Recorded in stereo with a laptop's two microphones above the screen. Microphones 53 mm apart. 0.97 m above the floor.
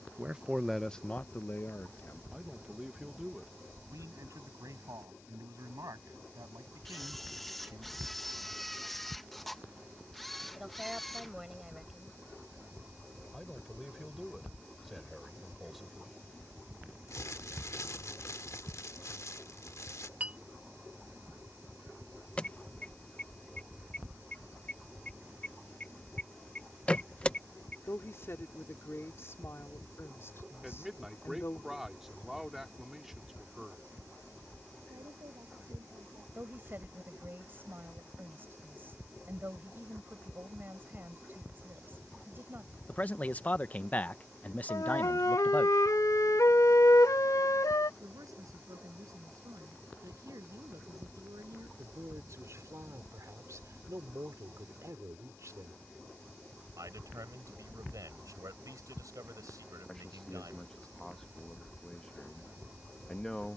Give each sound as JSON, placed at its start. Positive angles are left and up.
{"t": 0.2, "sound": "a man speaking", "side_deg": -25}
{"t": 2.3, "sound": "a man speaking", "side_deg": -10}
{"t": 3.9, "sound": "a man speaking", "side_deg": -75}
{"t": 6.8, "sound": "a camera shutter", "side_deg": 5}
{"t": 10.6, "sound": "a woman speaking", "side_deg": -5}
{"t": 13.3, "sound": "a man speaking", "side_deg": -5}
{"t": 17.1, "sound": "crumpling", "side_deg": 65}
{"t": 20.2, "sound": "a clink", "side_deg": -25}
{"t": 22.4, "sound": "an alarm", "side_deg": 20}
{"t": 27.9, "sound": "a woman speaking", "side_deg": 45}
{"t": 30.6, "sound": "a man speaking", "side_deg": -5}
{"t": 34.9, "sound": "a woman speaking", "side_deg": -90}
{"t": 36.4, "sound": "a woman speaking", "side_deg": -40}
{"t": 42.9, "sound": "a man speaking", "side_deg": 25}
{"t": 44.7, "sound": "a flute", "side_deg": 75}
{"t": 48.0, "sound": "a woman speaking", "side_deg": -75}
{"t": 51.8, "sound": "a man speaking", "side_deg": -65}
{"t": 56.8, "sound": "a man speaking", "side_deg": -80}
{"t": 59.9, "sound": "a man speaking", "side_deg": 10}